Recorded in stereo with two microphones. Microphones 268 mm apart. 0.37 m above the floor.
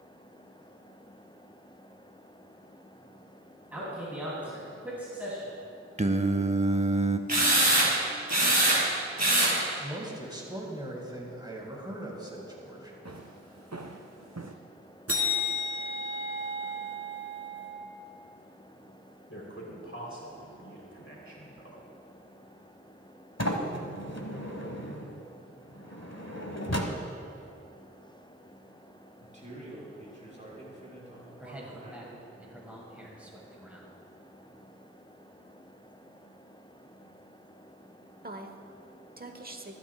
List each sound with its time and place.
3.7 s a man speaking: 5° right (ahead or behind), 3.5 m
6.0 s singing: 25° right (ahead or behind), 0.5 m
7.3 s a drill: 80° right, 3 m
9.8 s a man speaking: 15° right (ahead or behind), 2.5 m
13.1 s footsteps: 70° right (ahead or behind), 1.6 m
15.1 s a bell: 65° right (ahead or behind), 1.9 m
19.3 s a man speaking: 45° left (ahead or behind), 3.5 m
23.4 s a sliding door: 70° left (ahead or behind), 1.1 m
29.2 s a man speaking: 25° right (ahead or behind), 4 m
31.4 s a man speaking: 5° right (ahead or behind), 2 m
38.2 s a woman speaking: 35° right (ahead or behind), 1.0 m